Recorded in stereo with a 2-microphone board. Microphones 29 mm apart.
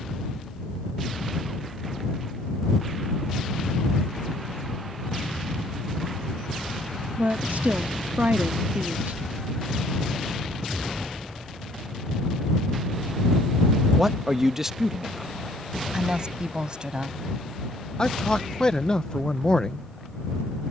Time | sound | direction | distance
7.2 | a woman speaking | 85° right | ?
14.0 | a man speaking | 15° right (ahead or behind) | ?
15.9 | a woman speaking | 35° right (ahead or behind) | ?
18.0 | a man speaking | 30° left (ahead or behind) | ?